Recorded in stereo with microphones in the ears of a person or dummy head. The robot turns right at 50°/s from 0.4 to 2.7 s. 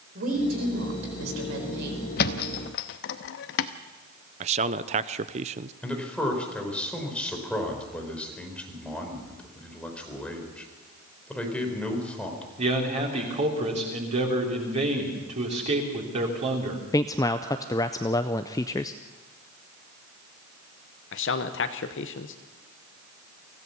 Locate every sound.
0.1 s a woman speaking: 135° right, 4.5 m; by 2.1 s 50° right, 4.5 m
2.2 s a thud: 55° left (ahead or behind), 0.8 m
4.4 s a man speaking: 35° right (ahead or behind), 0.6 m
5.8 s a man speaking: 10° left (ahead or behind), 4.5 m
12.6 s a man speaking: 35° right (ahead or behind), 3.5 m
16.9 s a man speaking: 15° left (ahead or behind), 0.5 m
21.1 s a man speaking: 60° left (ahead or behind), 1.1 m